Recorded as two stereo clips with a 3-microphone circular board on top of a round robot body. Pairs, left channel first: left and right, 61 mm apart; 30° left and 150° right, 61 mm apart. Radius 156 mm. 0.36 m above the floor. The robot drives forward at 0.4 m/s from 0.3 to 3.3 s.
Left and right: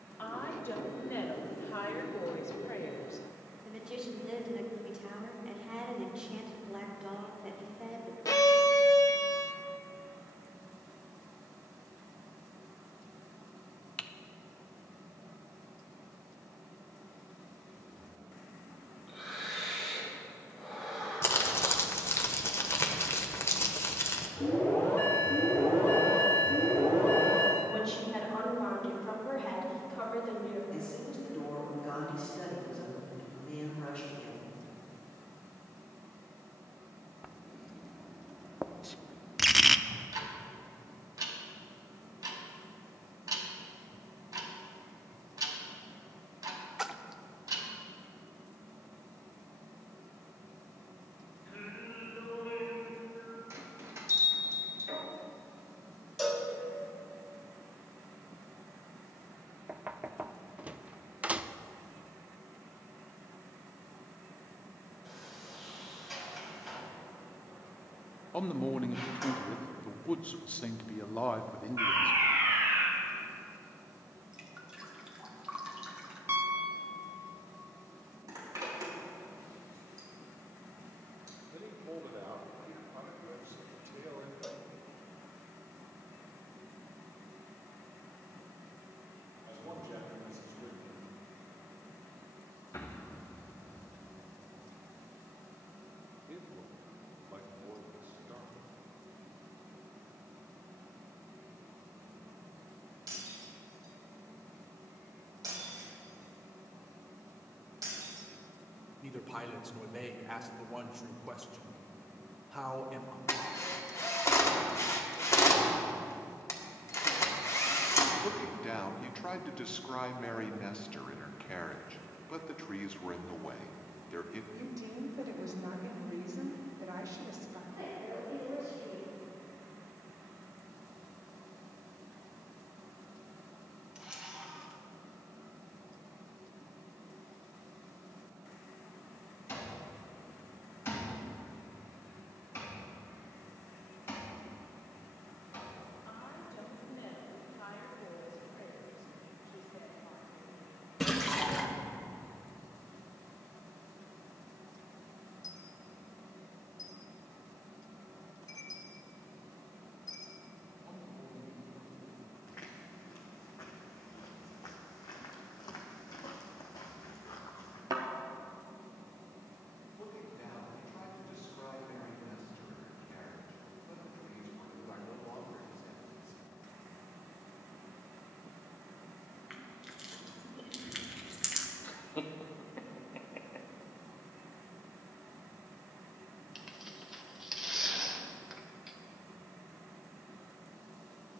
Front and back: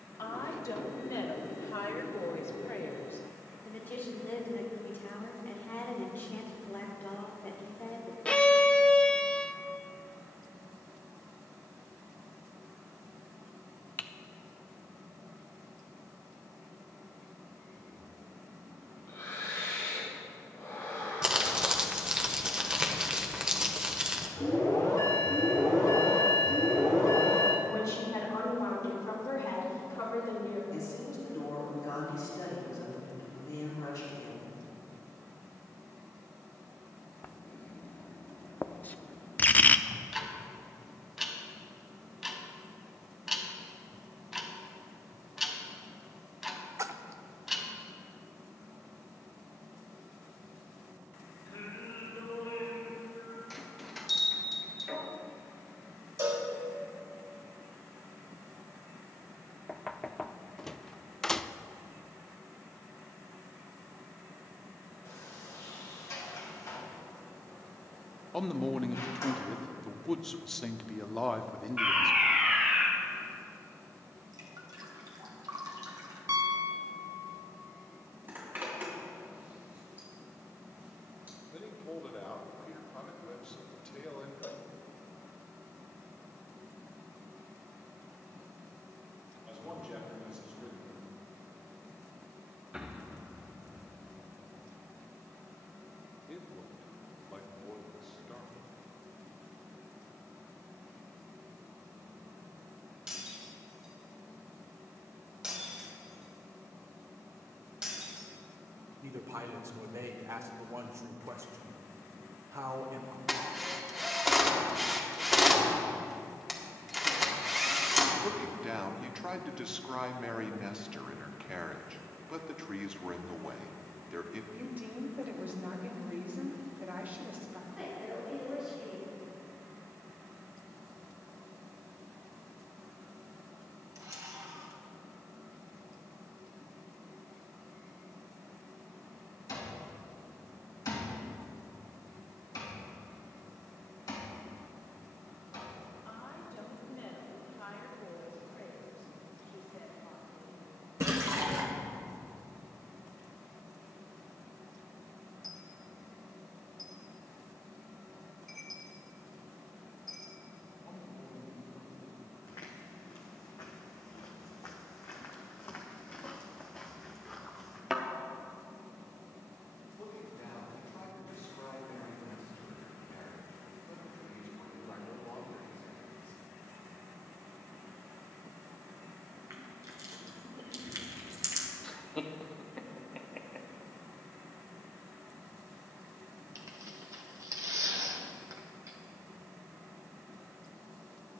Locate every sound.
0.2 s a woman speaking: 35° left, 1.9 m; by 3.3 s 80° left, 1.3 m
3.6 s a woman speaking: 15° right, 1.7 m
8.2 s a violin: 100° left, 0.9 m
14.0 s typing on a keyboard: 35° left, 0.8 m
17.7 s breathing: straight ahead, 4 m
21.2 s crumpling: 135° left, 1.2 m
24.4 s an alarm: 45° left, 5 m
27.6 s a woman speaking: 10° left, 4 m
30.7 s a woman speaking: 20° left, 3.5 m
37.2 s writing: straight ahead, 0.6 m
39.9 s ticking: 65° right, 1.5 m
46.8 s a splash: 170° right, 0.6 m
51.5 s singing: 20° left, 5 m
53.5 s a bell: 60° right, 1.9 m
56.2 s a cowbell: straight behind, 3.5 m
59.7 s knocking: 45° right, 0.6 m
65.0 s a sliding door: straight ahead, 2.5 m
68.3 s a man speaking: 105° left, 0.8 m
71.8 s a fire alarm: 75° right, 3.5 m
74.3 s dripping: 165° right, 1.8 m
76.3 s a piano: 135° right, 0.9 m
78.3 s a zipper: 95° right, 3.5 m
81.5 s a man speaking: 45° right, 1.7 m
84.4 s a cowbell: 15° left, 0.7 m
89.4 s a man speaking: 75° right, 4 m
92.7 s an explosion: 140° left, 1.3 m
96.3 s a man speaking: 50° right, 1.2 m
103.1 s breaking glass: 75° right, 4.5 m
109.0 s a man speaking: 175° right, 1.4 m
113.3 s a drill: 125° left, 1.8 m
118.2 s a man speaking: 145° left, 1.1 m
124.5 s a woman speaking: 90° right, 2 m
127.7 s a woman speaking: 75° right, 4 m
133.9 s a camera shutter: 165° right, 2 m
139.5 s an alarm clock: 40° left, 3 m
146.1 s a woman speaking: 80° left, 1.9 m
151.0 s a splash: straight behind, 1.7 m
155.4 s a dropped coin: 120° left, 1.1 m
160.8 s a man speaking: 20° right, 3 m
162.5 s footsteps: 35° left, 2 m; by 167.8 s 125° left, 1.8 m
167.9 s a thud: 70° right, 0.9 m
170.0 s a man speaking: 35° left, 3 m
174.8 s a man speaking: 70° left, 2 m
179.5 s crushing: 170° right, 1.7 m
181.8 s laughter: 100° left, 1.2 m
186.6 s tearing paper: 170° right, 1.5 m